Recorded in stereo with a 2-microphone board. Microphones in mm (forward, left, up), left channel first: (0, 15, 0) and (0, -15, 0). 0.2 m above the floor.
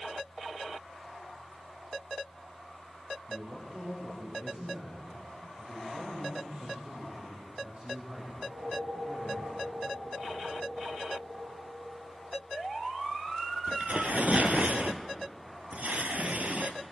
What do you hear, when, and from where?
3.3 s a man speaking: 45° right (ahead or behind), 7.5 m
8.4 s a whoosh: 60° right (ahead or behind), 7.5 m
13.7 s tearing paper: 60° right (ahead or behind), 1.1 m